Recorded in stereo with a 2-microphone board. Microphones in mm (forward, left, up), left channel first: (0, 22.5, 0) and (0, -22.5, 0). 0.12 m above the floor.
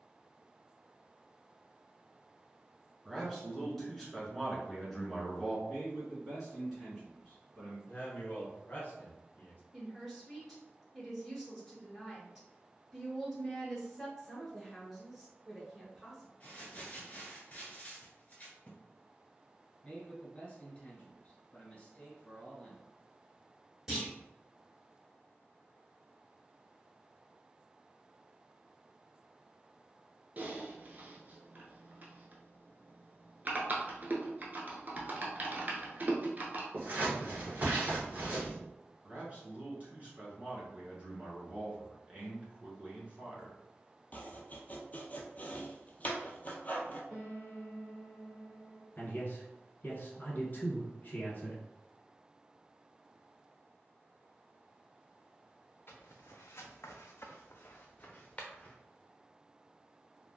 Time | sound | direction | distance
3.0 | a man speaking | 5° left (ahead or behind) | 1.1 m
5.7 | a man speaking | 5° right (ahead or behind) | 1.5 m
7.9 | a man speaking | 35° left (ahead or behind) | 1.5 m
9.7 | a woman speaking | 10° right (ahead or behind) | 1.9 m
14.2 | a woman speaking | centre (ahead or behind) | 1.4 m
16.4 | crumpling | 30° left (ahead or behind) | 1.2 m
19.8 | a man speaking | 25° left (ahead or behind) | 1.4 m
23.9 | a clunk | 5° right (ahead or behind) | 1.8 m
30.4 | typing on a keyboard | 35° right (ahead or behind) | 0.7 m
36.7 | scissors | 35° right (ahead or behind) | 1.6 m
39.0 | a man speaking | 30° right (ahead or behind) | 1.1 m
44.1 | chopping | 35° left (ahead or behind) | 0.6 m
47.1 | a piano | 20° right (ahead or behind) | 1.9 m
49.0 | a man speaking | 40° left (ahead or behind) | 1.7 m
55.9 | footsteps | 50° left (ahead or behind) | 0.9 m